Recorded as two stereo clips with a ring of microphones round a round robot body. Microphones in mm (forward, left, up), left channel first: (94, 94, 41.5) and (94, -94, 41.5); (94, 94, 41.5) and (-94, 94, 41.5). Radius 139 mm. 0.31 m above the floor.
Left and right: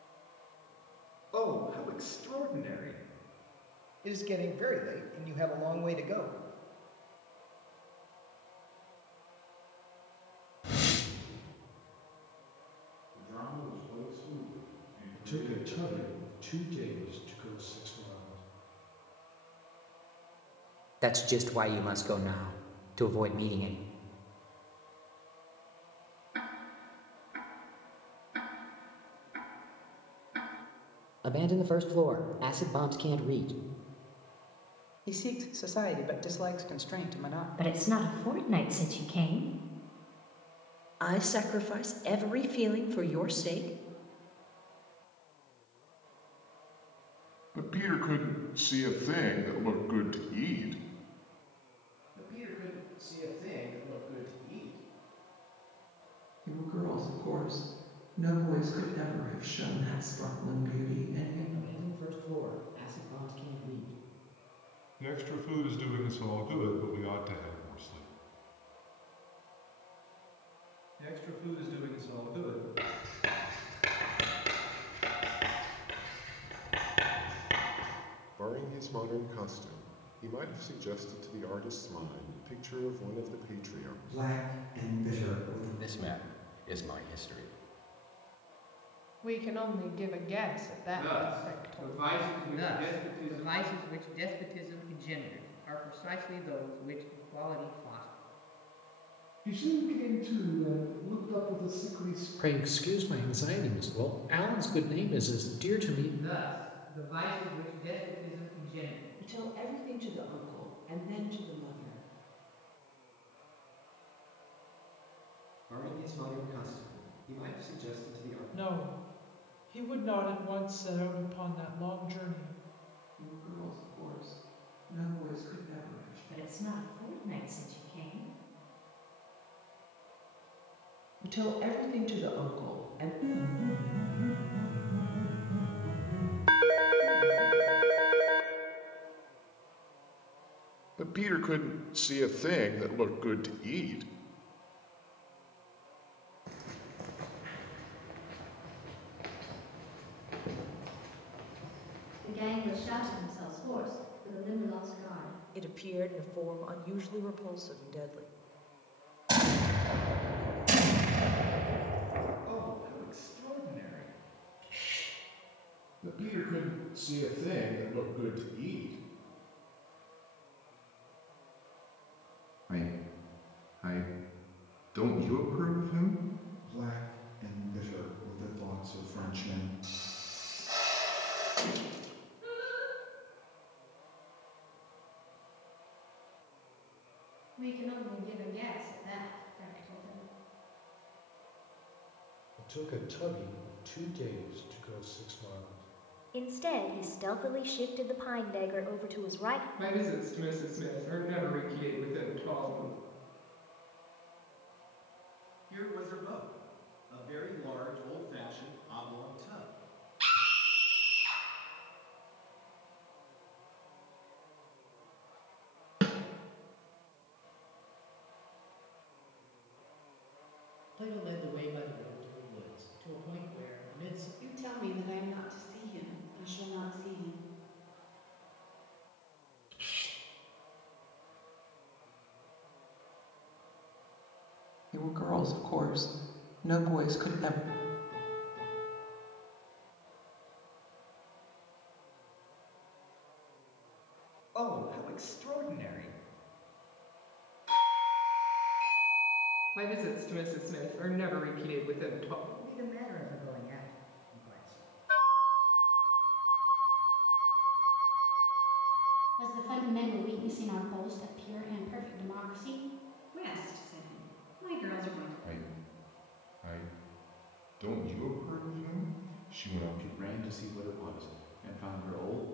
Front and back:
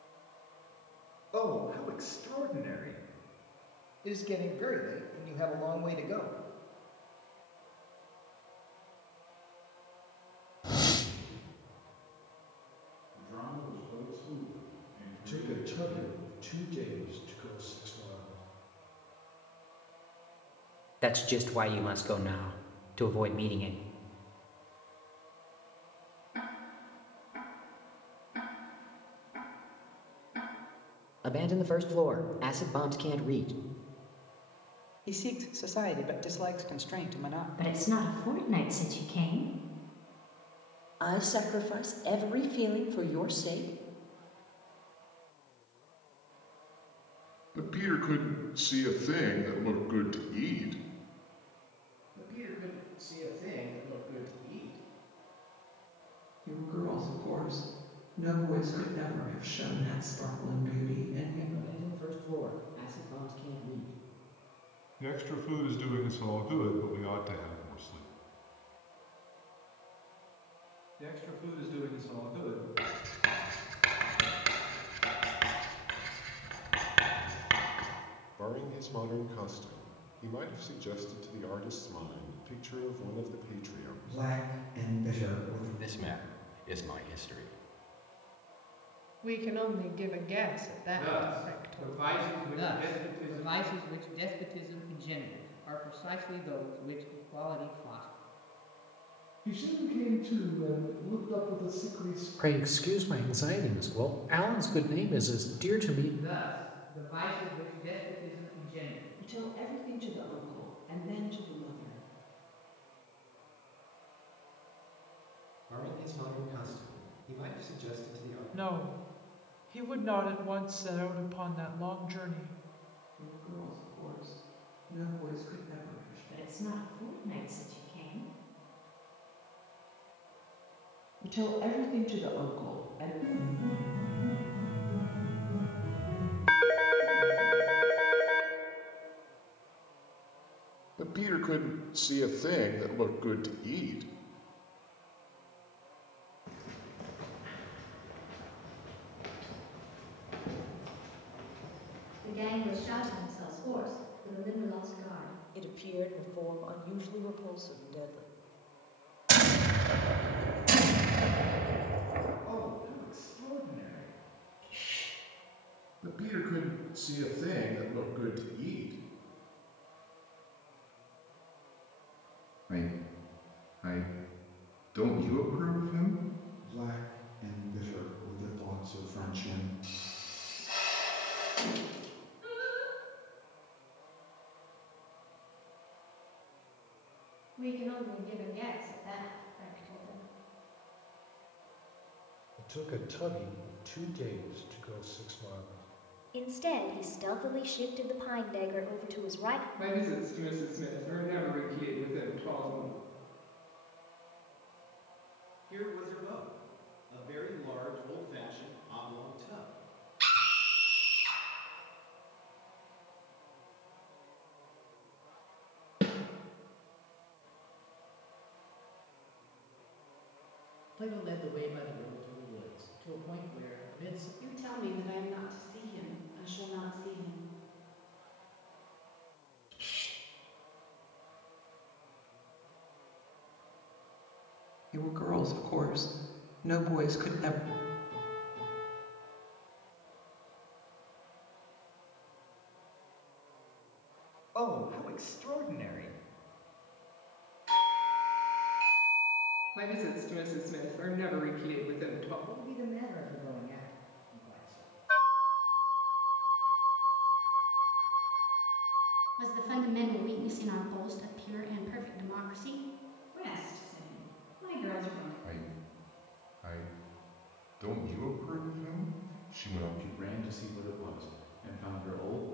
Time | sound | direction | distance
1.3 | a man speaking | 25° left | 3.5 m
4.0 | a man speaking | 60° right | 1.4 m
10.6 | a whoosh | 70° left | 0.6 m
13.1 | a man speaking | 125° right | 6.5 m
15.1 | a man speaking | 30° right | 4.5 m
21.0 | a man speaking | 65° right | 0.9 m
26.3 | ticking | 60° right | 1.3 m
31.2 | a man speaking | 85° right | 0.9 m
35.1 | a man speaking | 35° left | 1.3 m
37.6 | a woman speaking | 10° right | 1.5 m
41.0 | a woman speaking | 5° left | 1.4 m
47.5 | a man speaking | 10° left | 2 m
52.1 | a man speaking | 140° right | 4.5 m
56.5 | a woman speaking | 100° right | 6 m
61.5 | a man speaking | 45° right | 4.5 m
65.0 | a man speaking | 45° left | 2.5 m
71.0 | a man speaking | 85° right | 2.5 m
72.8 | writing | 150° right | 1.4 m
78.4 | a man speaking | 45° right | 1.3 m
84.0 | a man speaking | 90° right | 6.5 m
85.8 | a man speaking | 35° left | 1.7 m
89.2 | a woman speaking | straight behind | 1.3 m
91.0 | a man speaking | 125° right | 2.5 m
92.5 | a man speaking | 55° left | 2.5 m
99.5 | a man speaking | 45° right | 3 m
102.4 | a man speaking | 70° left | 1.1 m
106.2 | a man speaking | 75° right | 3.5 m
109.2 | a woman speaking | 50° right | 3.5 m
115.7 | a man speaking | 125° right | 3 m
118.5 | a woman speaking | 100° left | 1.3 m
123.2 | a woman speaking | 120° right | 5 m
126.3 | a woman speaking | 50° right | 4 m
131.2 | a woman speaking | 75° right | 1.5 m
133.2 | a piano | 115° right | 4 m
136.5 | a phone ringing | 80° right | 0.7 m
141.0 | a man speaking | 10° left | 0.9 m
146.5 | footsteps | 55° right | 1.2 m
152.2 | a woman speaking | 125° right | 5 m
155.6 | a woman speaking | 5° right | 1.4 m
159.3 | an explosion | 160° right | 0.6 m
160.7 | an explosion | 140° right | 0.6 m
162.5 | a man speaking | 75° right | 2.5 m
164.6 | cutlery clinking | 70° right | 3.5 m
166.0 | a man speaking | 150° right | 4 m
172.7 | a man speaking | 15° right | 4 m
176.6 | a man speaking | 105° right | 5.5 m
179.8 | a pop | 25° right | 1.9 m
182.4 | singing | 135° right | 5 m
187.6 | a woman speaking | 100° right | 3 m
192.6 | a man speaking | 50° left | 1.7 m
196.3 | a woman speaking | 15° left | 1.5 m
199.8 | a woman speaking | 100° right | 4 m
205.7 | a man speaking | 115° right | 3.5 m
210.2 | a scream | 150° right | 2.5 m
216.0 | a snare drum | 115° right | 0.8 m
221.0 | a man speaking | 40° right | 4.5 m
224.4 | a woman speaking | 40° right | 5 m
229.7 | cutlery clinking | 10° right | 2.0 m
234.9 | a woman speaking | 30° left | 1.7 m
237.7 | a piano | 90° right | 6.5 m
244.6 | a man speaking | 40° left | 2.5 m
247.7 | a doorbell | 150° right | 4 m
249.8 | a woman speaking | 10° right | 4 m
252.5 | a man speaking | 70° right | 4 m
255.1 | a flute | 70° left | 1.5 m
259.4 | a woman speaking | 150° right | 2.5 m
263.3 | a woman speaking | 50° right | 5 m
265.4 | a man speaking | 110° right | 1.9 m
270.0 | a man speaking | 5° left | 3.5 m